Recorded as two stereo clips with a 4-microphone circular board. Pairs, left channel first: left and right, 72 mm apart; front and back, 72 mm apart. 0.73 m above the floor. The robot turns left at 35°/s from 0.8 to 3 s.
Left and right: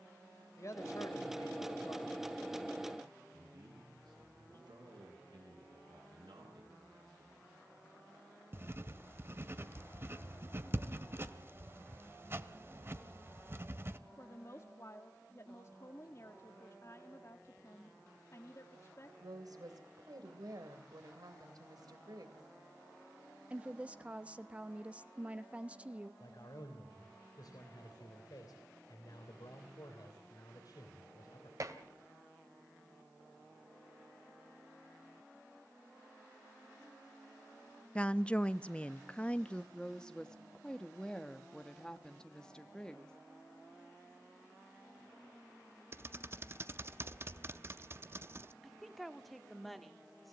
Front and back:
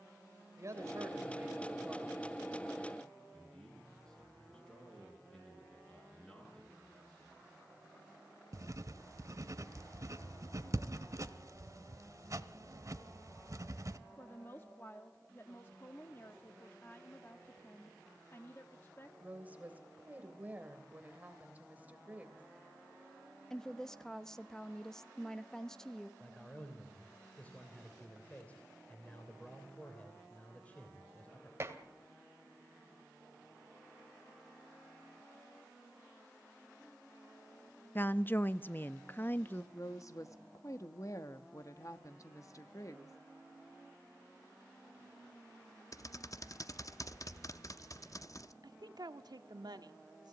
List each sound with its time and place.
0.6 s a man speaking: 135° left, 3.5 m; by 2.2 s 85° left, 3.5 m
3.3 s a man speaking: 75° right, 8.5 m
8.5 s writing: 145° right, 1.0 m
14.2 s a woman speaking: 50° left, 1.3 m
19.2 s a woman speaking: 115° right, 2.5 m
23.5 s a woman speaking: 65° right, 0.9 m
26.2 s a man speaking: 70° left, 3 m
31.6 s dishes clattering: 130° right, 2 m
38.0 s a woman speaking: 30° left, 0.6 m
39.7 s a woman speaking: 15° left, 1.2 m
45.9 s typing on a keyboard: 35° right, 0.7 m
48.6 s a woman speaking: straight behind, 1.4 m